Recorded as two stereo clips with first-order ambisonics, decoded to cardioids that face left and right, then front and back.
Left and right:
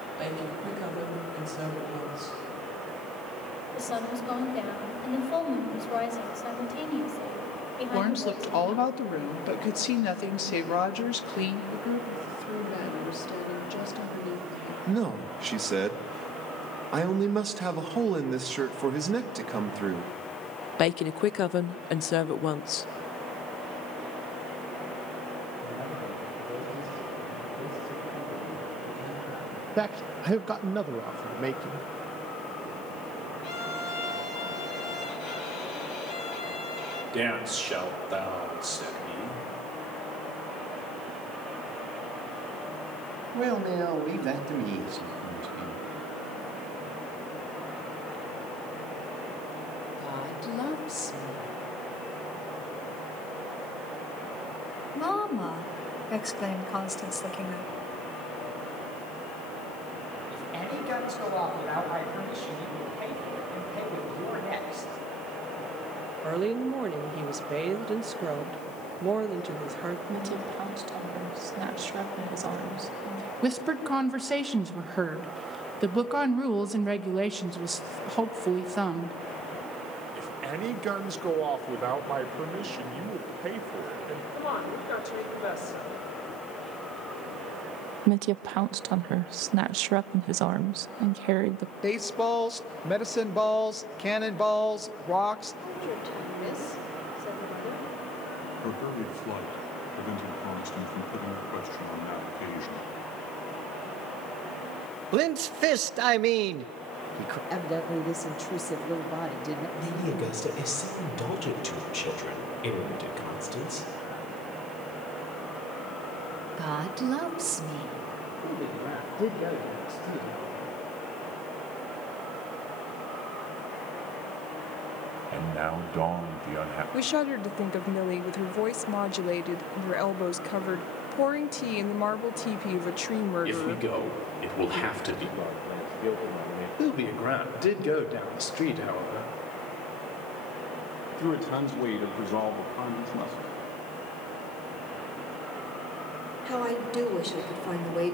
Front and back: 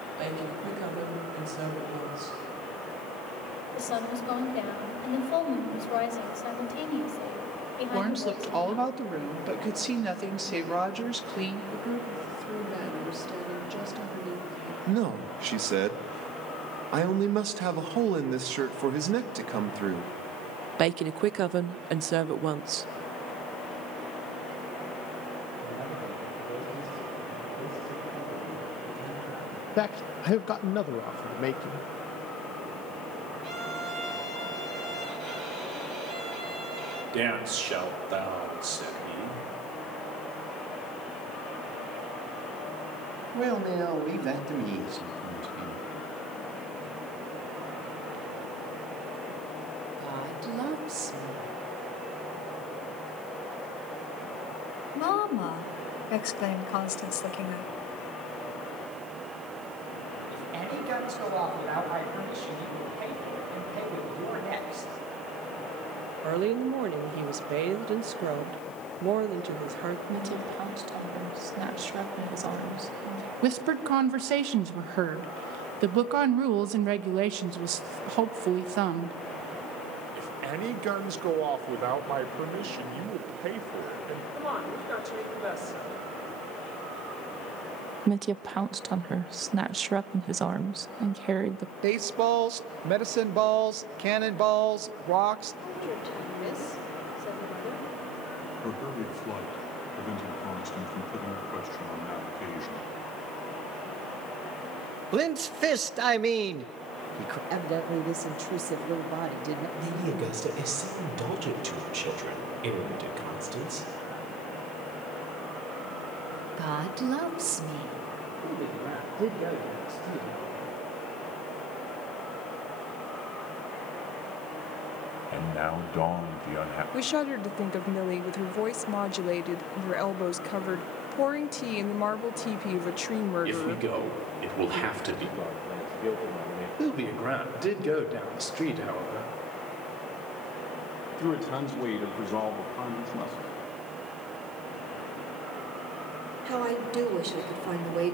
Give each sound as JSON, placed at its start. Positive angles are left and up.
{"t": 0.2, "sound": "a woman speaking", "azimuth_deg": -175, "distance_m": 8.5}
{"t": 3.8, "sound": "a woman speaking", "azimuth_deg": 35, "distance_m": 6.5}
{"t": 7.9, "sound": "a woman speaking", "azimuth_deg": 110, "distance_m": 2.5}
{"t": 11.7, "sound": "a woman speaking", "azimuth_deg": 110, "distance_m": 3.5}
{"t": 14.9, "sound": "a man speaking", "azimuth_deg": -165, "distance_m": 1.7}
{"t": 20.8, "sound": "a woman speaking", "azimuth_deg": 140, "distance_m": 0.6}
{"t": 25.6, "sound": "a man speaking", "azimuth_deg": 150, "distance_m": 6.5}
{"t": 29.8, "sound": "a man speaking", "azimuth_deg": -15, "distance_m": 0.6}
{"t": 33.4, "sound": "a violin", "azimuth_deg": 130, "distance_m": 6.0}
{"t": 37.1, "sound": "a man speaking", "azimuth_deg": 180, "distance_m": 4.0}
{"t": 43.3, "sound": "a man speaking", "azimuth_deg": -135, "distance_m": 3.0}
{"t": 50.0, "sound": "a woman speaking", "azimuth_deg": 140, "distance_m": 3.0}
{"t": 55.0, "sound": "a woman speaking", "azimuth_deg": 15, "distance_m": 2.5}
{"t": 60.3, "sound": "a man speaking", "azimuth_deg": 160, "distance_m": 9.0}
{"t": 66.2, "sound": "a woman speaking", "azimuth_deg": -165, "distance_m": 1.4}
{"t": 70.1, "sound": "a woman speaking", "azimuth_deg": -145, "distance_m": 2.5}
{"t": 73.4, "sound": "a woman speaking", "azimuth_deg": -170, "distance_m": 1.2}
{"t": 80.2, "sound": "a man speaking", "azimuth_deg": -155, "distance_m": 1.6}
{"t": 84.3, "sound": "a woman speaking", "azimuth_deg": 115, "distance_m": 5.5}
{"t": 88.1, "sound": "a woman speaking", "azimuth_deg": -115, "distance_m": 0.5}
{"t": 91.8, "sound": "a woman speaking", "azimuth_deg": 170, "distance_m": 0.8}
{"t": 95.6, "sound": "a woman speaking", "azimuth_deg": 70, "distance_m": 8.0}
{"t": 98.6, "sound": "a man speaking", "azimuth_deg": 75, "distance_m": 2.5}
{"t": 105.1, "sound": "a man speaking", "azimuth_deg": -125, "distance_m": 0.7}
{"t": 107.5, "sound": "a woman speaking", "azimuth_deg": 175, "distance_m": 1.5}
{"t": 109.8, "sound": "a woman speaking", "azimuth_deg": 145, "distance_m": 4.5}
{"t": 116.6, "sound": "a woman speaking", "azimuth_deg": -155, "distance_m": 1.6}
{"t": 118.4, "sound": "a man speaking", "azimuth_deg": 140, "distance_m": 3.0}
{"t": 125.3, "sound": "a man speaking", "azimuth_deg": -35, "distance_m": 1.1}
{"t": 126.9, "sound": "a woman speaking", "azimuth_deg": 55, "distance_m": 0.8}
{"t": 133.4, "sound": "a man speaking", "azimuth_deg": 150, "distance_m": 4.5}
{"t": 135.4, "sound": "a man speaking", "azimuth_deg": 80, "distance_m": 2.0}
{"t": 136.8, "sound": "a man speaking", "azimuth_deg": 105, "distance_m": 3.5}
{"t": 141.1, "sound": "a man speaking", "azimuth_deg": 75, "distance_m": 2.0}
{"t": 146.4, "sound": "a woman speaking", "azimuth_deg": 155, "distance_m": 4.0}